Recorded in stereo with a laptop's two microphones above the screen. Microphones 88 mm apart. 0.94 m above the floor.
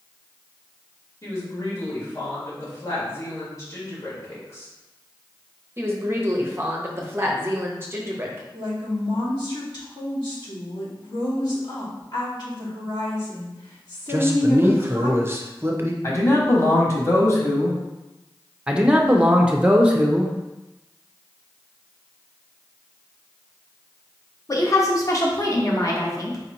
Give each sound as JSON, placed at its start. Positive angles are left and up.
{"t": 1.2, "sound": "a woman speaking", "side_deg": 35, "distance_m": 1.7}
{"t": 5.8, "sound": "a woman speaking", "side_deg": -30, "distance_m": 0.7}
{"t": 8.5, "sound": "a woman speaking", "side_deg": 55, "distance_m": 1.7}
{"t": 14.1, "sound": "a man speaking", "side_deg": -25, "distance_m": 0.6}
{"t": 16.0, "sound": "a man speaking", "side_deg": 35, "distance_m": 1.4}
{"t": 18.7, "sound": "a man speaking", "side_deg": -10, "distance_m": 0.5}
{"t": 24.5, "sound": "a woman speaking", "side_deg": 40, "distance_m": 1.2}